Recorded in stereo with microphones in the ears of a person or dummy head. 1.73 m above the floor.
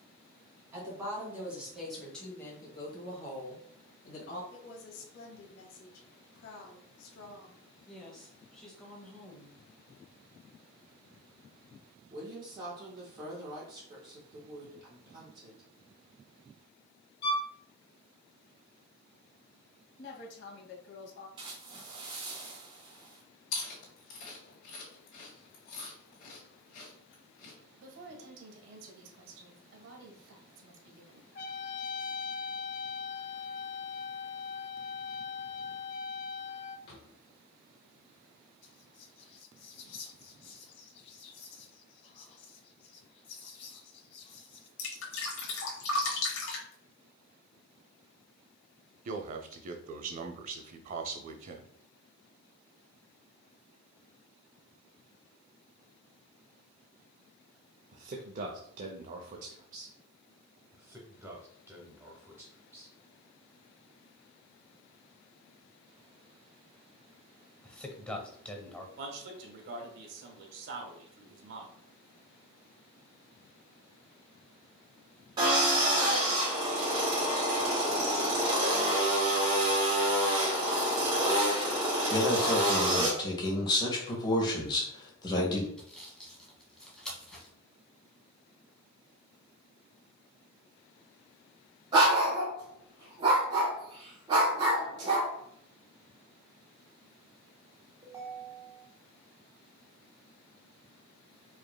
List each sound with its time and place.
0.7 s a woman speaking: 20° right (ahead or behind), 2.5 m; by 4.4 s 75° left (ahead or behind), 1.7 m
4.5 s a woman speaking: 80° left, 1.4 m
7.9 s a woman speaking: centre (ahead or behind), 1.4 m
12.1 s a woman speaking: 30° right (ahead or behind), 2 m
17.2 s a violin: 35° left (ahead or behind), 0.8 m
20.0 s a woman speaking: 65° left (ahead or behind), 1.5 m
21.4 s a splash: 30° right (ahead or behind), 1.1 m
23.5 s chewing: 55° left (ahead or behind), 2.5 m
27.8 s a woman speaking: 75° right (ahead or behind), 1.3 m
31.4 s a trumpet: 45° left (ahead or behind), 0.5 m
36.9 s a drawer: 60° left (ahead or behind), 1.5 m
38.6 s whispering: 35° left (ahead or behind), 1.0 m
44.8 s dripping: 80° left, 1.5 m
49.0 s a man speaking: 40° right (ahead or behind), 0.5 m
57.9 s a man speaking: 50° right (ahead or behind), 0.6 m
60.7 s a man speaking: 5° right (ahead or behind), 0.8 m
67.6 s a man speaking: 10° left (ahead or behind), 0.8 m
69.0 s a man speaking: 75° right (ahead or behind), 1.3 m
75.4 s a drill: 30° right (ahead or behind), 2.5 m
82.1 s a man speaking: 25° left (ahead or behind), 1.4 m
85.8 s sawing: 5° left (ahead or behind), 1.1 m
91.9 s a dog barking: 35° right (ahead or behind), 1.7 m
98.0 s a ringtone: 10° right (ahead or behind), 0.9 m